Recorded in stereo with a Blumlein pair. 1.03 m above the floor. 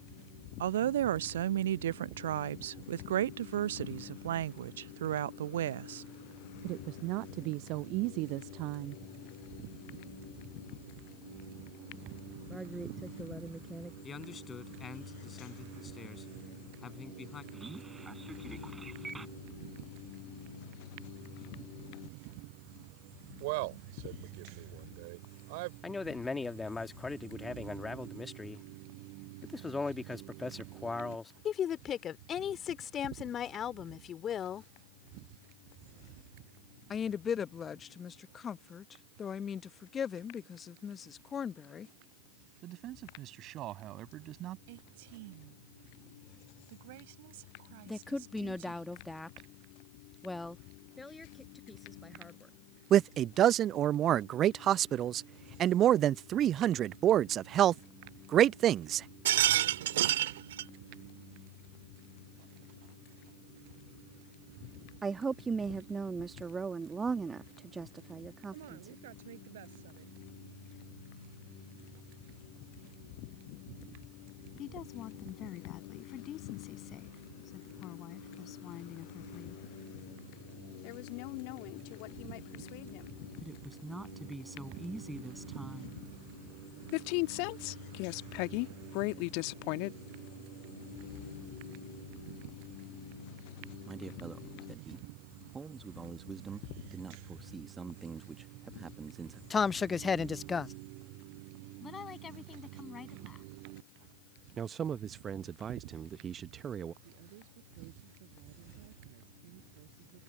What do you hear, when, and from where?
0.6 s a woman speaking: 60° right
6.6 s a woman speaking: 40° right
12.5 s a woman speaking: 10° right
14.0 s a man speaking: 20° left
17.5 s a man speaking: 10° right
23.4 s a man speaking: 50° right
25.8 s a man speaking: 10° left
31.4 s a woman speaking: 25° left
36.9 s a woman speaking: 20° left
42.6 s a man speaking: 35° right
44.7 s a woman speaking: 50° right
47.9 s a woman speaking: 5° left
51.0 s a woman speaking: 10° left
52.9 s a man speaking: 30° right
59.2 s a rattle: 55° right
65.0 s a woman speaking: 15° right
68.5 s a woman speaking: 55° right
74.6 s a woman speaking: 35° left
80.8 s a woman speaking: 45° left
83.4 s a woman speaking: 5° right
86.9 s a woman speaking: 45° left
93.9 s a man speaking: 15° right
99.5 s a man speaking: 15° left
101.8 s a woman speaking: 20° left
104.6 s a man speaking: 25° right
107.0 s a woman speaking: 50° right